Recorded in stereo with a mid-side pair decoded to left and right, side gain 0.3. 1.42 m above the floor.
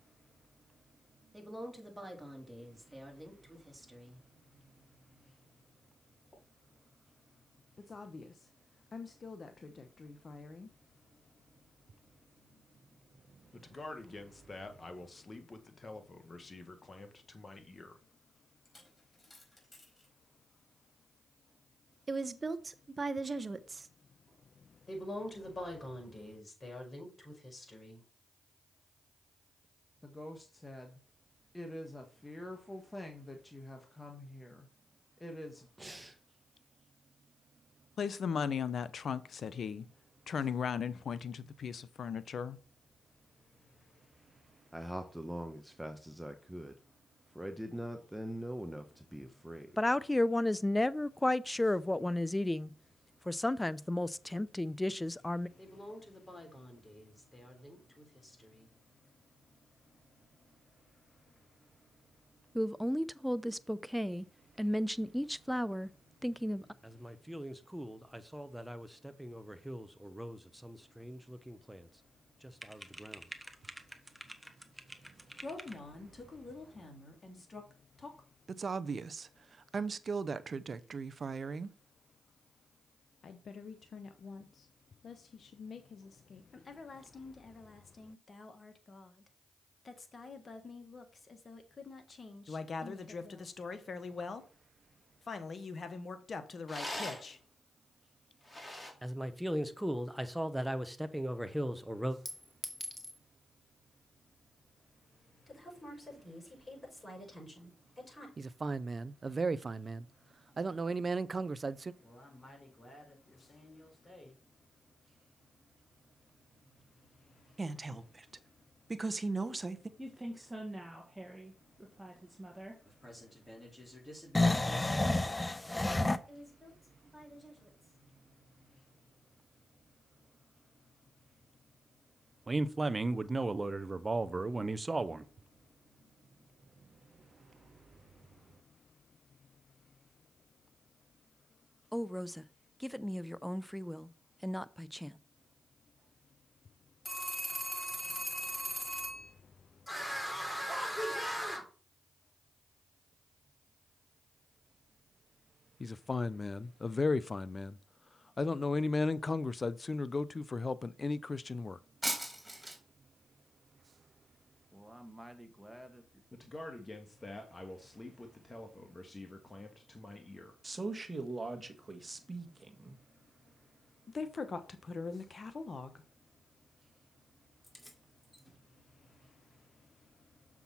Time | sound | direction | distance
1.3 | a woman speaking | 5° right | 3.5 m
6.3 | footsteps | 20° left | 6.5 m
7.8 | a woman speaking | 45° left | 0.9 m
13.5 | a man speaking | 40° left | 1.7 m
18.6 | a dropped coin | 30° left | 4 m
22.1 | a woman speaking | 40° right | 1.0 m
24.9 | a woman speaking | 30° left | 5 m
30.0 | a woman speaking | 15° left | 1.4 m
35.8 | breathing | 15° right | 1.8 m
38.0 | a woman speaking | 65° left | 0.7 m
44.7 | a man speaking | 5° right | 0.9 m
49.8 | a woman speaking | 15° left | 0.5 m
55.6 | a woman speaking | 25° left | 3.5 m
62.5 | a woman speaking | straight ahead | 0.6 m
66.8 | a man speaking | 5° right | 1.1 m
72.6 | typing on a keyboard | 10° right | 1.1 m
75.4 | a woman speaking | 40° left | 3 m
78.5 | a woman speaking | 55° right | 0.7 m
83.2 | a woman speaking | 65° left | 0.8 m
86.5 | a woman speaking | 45° left | 1.8 m
92.5 | a man speaking | 55° left | 1.2 m
96.7 | a rattle | 20° left | 3 m
99.0 | a man speaking | 5° right | 1.2 m
102.2 | a clink | 5° right | 1.5 m
105.5 | a woman speaking | 25° left | 6.5 m
108.4 | a man speaking | 45° right | 0.5 m
112.0 | a man speaking | 30° left | 5 m
117.6 | a woman speaking | 30° right | 1.2 m
120.0 | a woman speaking | 10° right | 1.8 m
122.8 | a man speaking | 20° left | 4 m
124.3 | snoring | 20° left | 0.7 m
126.3 | a woman speaking | 15° left | 6 m
132.5 | a man speaking | 35° right | 0.8 m
141.9 | a woman speaking | straight ahead | 0.6 m
147.1 | a phone ringing | 25° left | 6.5 m
149.9 | a scream | 10° left | 4 m
155.8 | a man speaking | 35° left | 0.6 m
162.0 | breaking glass | 5° right | 3 m
164.7 | a man speaking | 10° right | 1.9 m
166.3 | a man speaking | 30° left | 1.4 m
170.6 | a man speaking | 35° right | 1.6 m
174.1 | a woman speaking | 50° left | 1.1 m
177.6 | keys jangling | 10° left | 2.5 m